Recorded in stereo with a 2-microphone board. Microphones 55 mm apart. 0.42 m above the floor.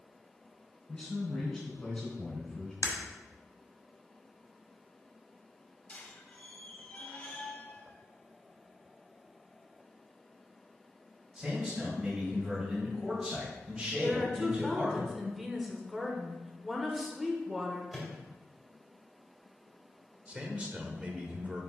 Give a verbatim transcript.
We soon reached the place appointed for his work. Sandstone may be converted into quartzite and shale into art. There are two fountains in Venus's garden, one of sweet water. Sandstone may be converted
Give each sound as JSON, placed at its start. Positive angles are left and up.
{"t": 0.9, "sound": "a man speaking", "side_deg": 15, "distance_m": 3.5}
{"t": 2.8, "sound": "breaking glass", "side_deg": 70, "distance_m": 1.4}
{"t": 5.9, "sound": "a squeak", "side_deg": 30, "distance_m": 0.9}
{"t": 11.3, "sound": "a man speaking", "side_deg": -15, "distance_m": 3.0}
{"t": 14.0, "sound": "a woman speaking", "side_deg": -5, "distance_m": 1.1}
{"t": 17.9, "sound": "a microwave", "side_deg": 0, "distance_m": 2.0}
{"t": 20.3, "sound": "a man speaking", "side_deg": -25, "distance_m": 1.2}